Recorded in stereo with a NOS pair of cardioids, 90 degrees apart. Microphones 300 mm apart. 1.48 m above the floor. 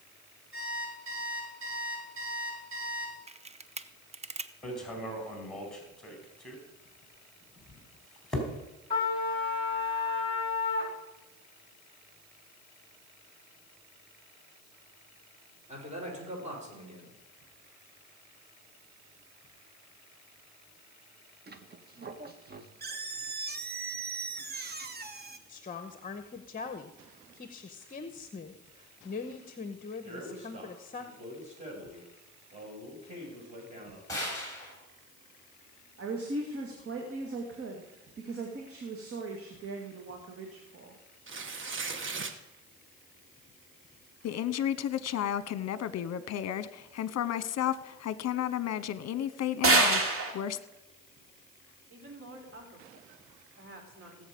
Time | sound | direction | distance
0.5 | an alarm clock | 45° right | 7.5 m
3.3 | a camera shutter | 20° right | 0.7 m
4.6 | hammering | straight ahead | 4 m
8.9 | a trumpet | 15° left | 4.5 m
15.7 | a man speaking | 25° right | 6.5 m
21.5 | a squeak | 35° right | 1.3 m
25.5 | a woman speaking | 30° left | 1.0 m
30.0 | a man speaking | 25° right | 7.5 m
34.1 | a gunshot | 10° left | 8 m
36.0 | a woman speaking | 50° right | 2 m
41.3 | tearing paper | 40° right | 1.4 m
44.2 | a woman speaking | 60° left | 0.8 m
49.6 | a gunshot | 45° right | 2.5 m
51.9 | a woman speaking | 45° right | 4 m